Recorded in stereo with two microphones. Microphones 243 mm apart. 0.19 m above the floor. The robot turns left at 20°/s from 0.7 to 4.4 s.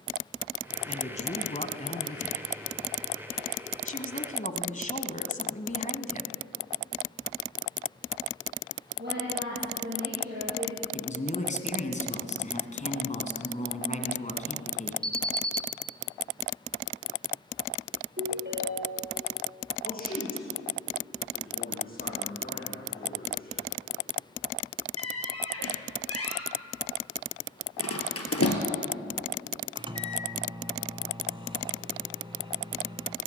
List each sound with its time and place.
0.9 s a man speaking: 125° left, 1.2 m; by 2.5 s 90° left, 1.2 m
3.9 s a woman speaking: 30° left (ahead or behind), 1.2 m
9.0 s a woman speaking: 45° right (ahead or behind), 6 m
10.9 s a man speaking: 30° left (ahead or behind), 2 m
15.0 s an alarm: 5° left (ahead or behind), 1.0 m
18.2 s a ringtone: 45° right (ahead or behind), 3 m
19.8 s a man speaking: 35° left (ahead or behind), 9 m
25.0 s a squeak: 75° left (ahead or behind), 2 m
29.8 s a microwave: 20° right (ahead or behind), 1.2 m